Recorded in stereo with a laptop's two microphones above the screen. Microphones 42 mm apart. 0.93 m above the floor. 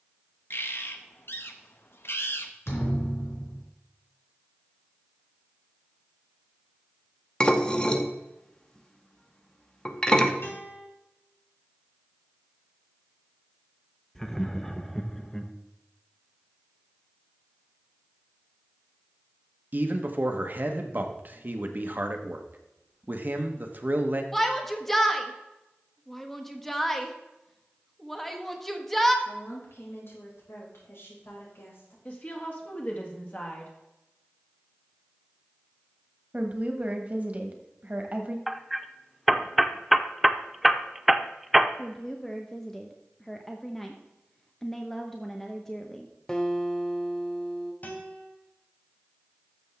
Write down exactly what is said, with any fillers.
Even before her head had bumped, he would be hard at work. With him, the thrill lay. Why won't you die? Why won't you die? Why won't you die? A lump came into her throat as she thought of Gaston. Just feel how smooth it is inside. Her bluebird visited her every Her bluebird visited her every night, and they loved one another dearly.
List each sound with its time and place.
0.5 s a bird: 60° left (ahead or behind), 0.9 m
2.7 s a thud: 75° left (ahead or behind), 3.5 m
7.4 s dishes clattering: 20° left (ahead or behind), 0.7 m
10.4 s a guitar: 60° left (ahead or behind), 5.5 m
14.2 s laughter: 10° left (ahead or behind), 0.8 m
19.7 s a man speaking: 45° right (ahead or behind), 1.1 m
24.3 s a shout: 10° left (ahead or behind), 1.0 m
29.2 s a woman speaking: 65° left (ahead or behind), 5 m
32.0 s a woman speaking: 40° left (ahead or behind), 1.9 m
36.3 s a woman speaking: 35° right (ahead or behind), 1.4 m
38.5 s hammering: centre (ahead or behind), 0.5 m
41.8 s a woman speaking: 5° left (ahead or behind), 1.0 m
46.3 s a guitar: 15° left (ahead or behind), 1.3 m
47.8 s a guitar: 40° left (ahead or behind), 2.5 m